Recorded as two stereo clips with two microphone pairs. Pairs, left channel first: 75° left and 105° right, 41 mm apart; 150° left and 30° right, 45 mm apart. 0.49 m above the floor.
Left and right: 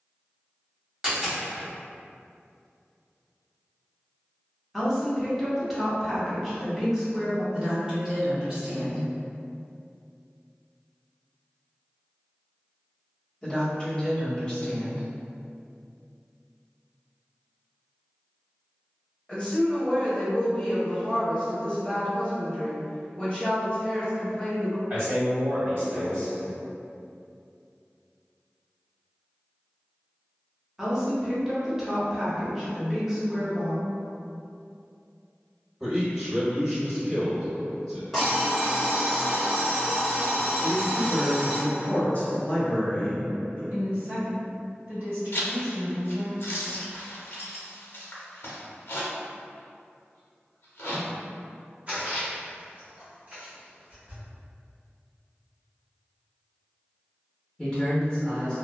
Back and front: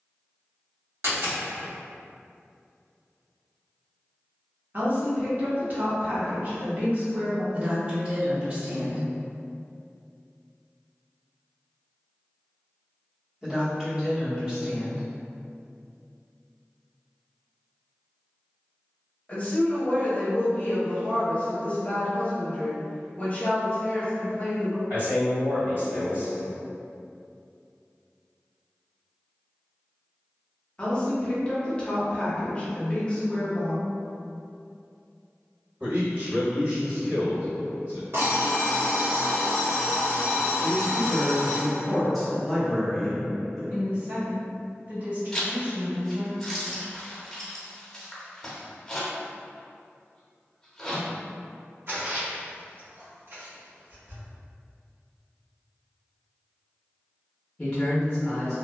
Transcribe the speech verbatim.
Allison picked up the top package, the big square one. The doctor did understand. The doctor did understand. And soon aware they will be of the harvest of this bad husbandry, when shall the tares complain the I say no more of these things. Allison picked up the top package, the big square box. For each revolution is killed, said. Please return to your court library. In the second, the distribution of examples. He turned his eyes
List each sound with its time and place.
1.0 s a dropped coin: 35° right, 1.5 m
4.7 s a woman speaking: 20° right, 0.8 m
7.5 s a woman speaking: 55° right, 1.1 m
13.4 s a woman speaking: 30° left, 1.0 m
19.3 s a woman speaking: 115° left, 0.9 m
24.9 s a man speaking: 60° right, 1.8 m
30.8 s a woman speaking: straight behind, 0.8 m
35.8 s a man speaking: 40° right, 1.6 m
38.1 s an alarm clock: 10° right, 1.2 m
40.6 s a man speaking: 65° left, 0.9 m
43.7 s a woman speaking: 55° right, 1.8 m
45.3 s a zipper: 75° left, 0.7 m
51.9 s a splash: 55° right, 1.1 m
57.6 s a man speaking: 135° left, 0.7 m